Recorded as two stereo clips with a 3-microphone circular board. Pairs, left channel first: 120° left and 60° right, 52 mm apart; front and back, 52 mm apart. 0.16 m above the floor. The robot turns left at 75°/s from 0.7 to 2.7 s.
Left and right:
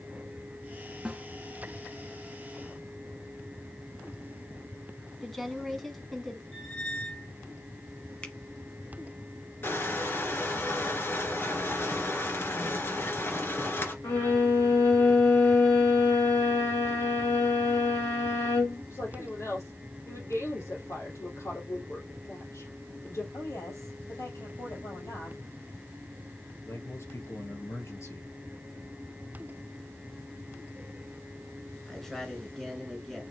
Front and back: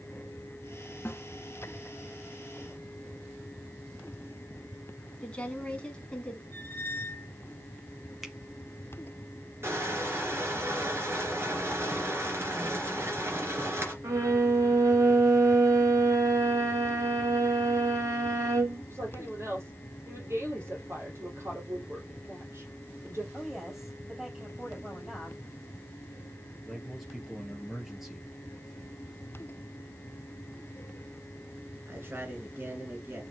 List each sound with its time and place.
1.1 s a snare drum: 10° left, 0.7 m; by 1.3 s 5° right, 0.7 m
5.2 s a woman speaking: 40° left, 1.7 m
6.5 s a squeak: 50° left, 1.7 m
8.2 s a finger snap: 105° left, 0.9 m
9.6 s crushing: 155° left, 2.5 m
14.0 s a violin: 155° left, 2.5 m
18.9 s a woman speaking: 150° left, 4 m
23.3 s a woman speaking: 100° left, 4 m
26.6 s a man speaking: 95° left, 2.5 m
31.9 s a man speaking: 160° right, 2.5 m